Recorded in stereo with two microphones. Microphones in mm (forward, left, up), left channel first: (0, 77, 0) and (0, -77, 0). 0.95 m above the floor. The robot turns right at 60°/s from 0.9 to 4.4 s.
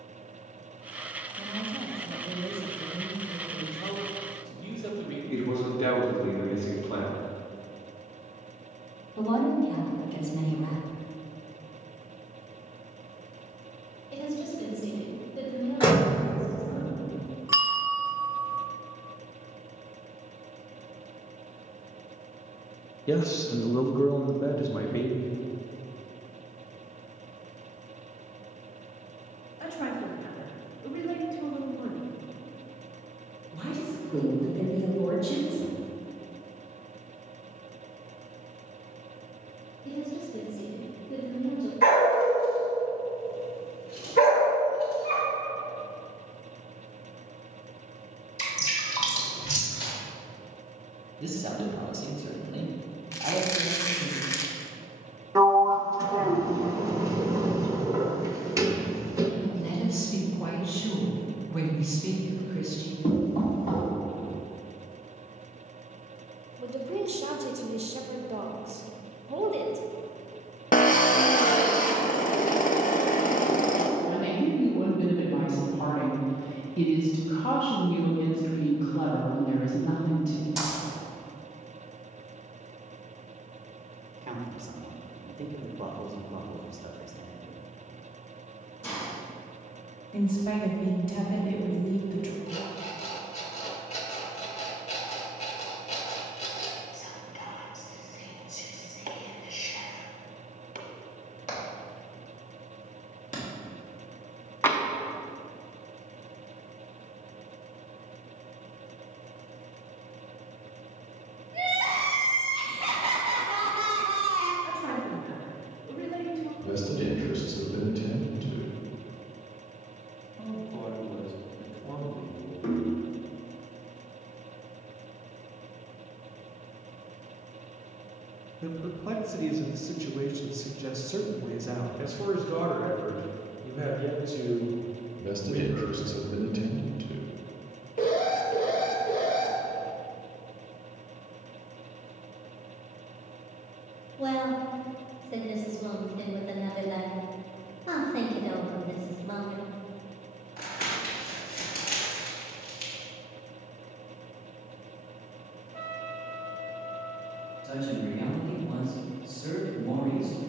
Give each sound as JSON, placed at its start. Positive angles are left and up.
{"t": 1.4, "sound": "a woman speaking", "azimuth_deg": -135, "distance_m": 0.8}
{"t": 3.5, "sound": "a man speaking", "azimuth_deg": 90, "distance_m": 1.3}
{"t": 5.3, "sound": "a man speaking", "side_deg": 50, "distance_m": 1.2}
{"t": 9.2, "sound": "a woman speaking", "side_deg": 35, "distance_m": 1.3}
{"t": 14.1, "sound": "a woman speaking", "side_deg": 45, "distance_m": 2.0}
{"t": 15.8, "sound": "a door slam", "side_deg": 35, "distance_m": 2.0}
{"t": 17.5, "sound": "a bell", "side_deg": -20, "distance_m": 0.6}
{"t": 23.1, "sound": "a man speaking", "side_deg": 20, "distance_m": 0.5}
{"t": 29.6, "sound": "a woman speaking", "side_deg": 55, "distance_m": 1.0}
{"t": 33.5, "sound": "a woman speaking", "side_deg": 15, "distance_m": 1.9}
{"t": 39.9, "sound": "a woman speaking", "side_deg": 60, "distance_m": 1.2}
{"t": 41.8, "sound": "a dog barking", "side_deg": 75, "distance_m": 1.4}
{"t": 48.4, "sound": "dripping", "side_deg": 45, "distance_m": 2.0}
{"t": 49.7, "sound": "a crack", "side_deg": 35, "distance_m": 2.0}
{"t": 51.2, "sound": "a man speaking", "side_deg": -40, "distance_m": 0.9}
{"t": 53.1, "sound": "a squeak", "side_deg": 20, "distance_m": 0.5}
{"t": 55.4, "sound": "a sliding door", "side_deg": -20, "distance_m": 0.6}
{"t": 59.4, "sound": "a woman speaking", "side_deg": 15, "distance_m": 2.0}
{"t": 63.0, "sound": "knocking", "side_deg": 70, "distance_m": 1.7}
{"t": 66.6, "sound": "a woman speaking", "side_deg": -45, "distance_m": 0.6}
{"t": 70.7, "sound": "a drill", "side_deg": 60, "distance_m": 0.5}
{"t": 74.0, "sound": "a woman speaking", "side_deg": 55, "distance_m": 1.0}
{"t": 80.6, "sound": "a dropped coin", "side_deg": -5, "distance_m": 1.0}
{"t": 84.2, "sound": "a man speaking", "side_deg": -50, "distance_m": 0.7}
{"t": 88.8, "sound": "a hiss", "side_deg": 15, "distance_m": 1.3}
{"t": 90.1, "sound": "a woman speaking", "side_deg": 65, "distance_m": 1.5}
{"t": 92.5, "sound": "an alarm clock", "side_deg": 45, "distance_m": 1.0}
{"t": 96.9, "sound": "whispering", "side_deg": 50, "distance_m": 1.4}
{"t": 99.1, "sound": "chopping", "side_deg": -60, "distance_m": 0.9}
{"t": 101.5, "sound": "hammering", "side_deg": 55, "distance_m": 1.5}
{"t": 104.6, "sound": "tapping", "side_deg": 15, "distance_m": 0.6}
{"t": 111.5, "sound": "crying", "side_deg": -35, "distance_m": 0.8}
{"t": 114.6, "sound": "a woman speaking", "side_deg": 80, "distance_m": 1.7}
{"t": 116.6, "sound": "a man speaking", "side_deg": 45, "distance_m": 1.9}
{"t": 120.4, "sound": "a man speaking", "side_deg": 5, "distance_m": 1.2}
{"t": 122.6, "sound": "knocking", "side_deg": 40, "distance_m": 1.7}
{"t": 128.6, "sound": "a man speaking", "side_deg": -20, "distance_m": 0.6}
{"t": 132.0, "sound": "a man speaking", "side_deg": -20, "distance_m": 0.6}
{"t": 135.2, "sound": "a man speaking", "side_deg": -65, "distance_m": 0.7}
{"t": 138.0, "sound": "an alarm", "side_deg": 60, "distance_m": 0.8}
{"t": 144.2, "sound": "a woman speaking", "side_deg": 50, "distance_m": 1.9}
{"t": 150.6, "sound": "crumpling", "side_deg": 75, "distance_m": 1.7}
{"t": 155.7, "sound": "a trumpet", "side_deg": 75, "distance_m": 1.9}
{"t": 157.6, "sound": "a man speaking", "side_deg": 25, "distance_m": 2.0}